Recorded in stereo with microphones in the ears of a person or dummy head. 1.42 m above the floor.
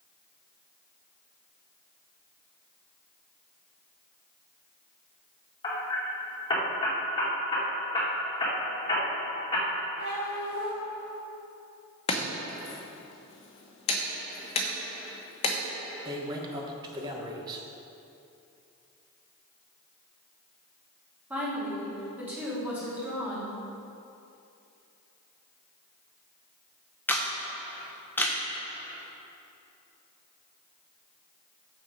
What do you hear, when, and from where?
5.6 s hammering: 25° left (ahead or behind), 2.5 m
10.0 s a cat meowing: 50° right (ahead or behind), 2.5 m
12.1 s chopping: 35° left (ahead or behind), 1.0 m
16.1 s a man speaking: 20° right (ahead or behind), 1.2 m
21.3 s a woman speaking: 10° right (ahead or behind), 2 m
27.1 s a camera shutter: 10° left (ahead or behind), 1.3 m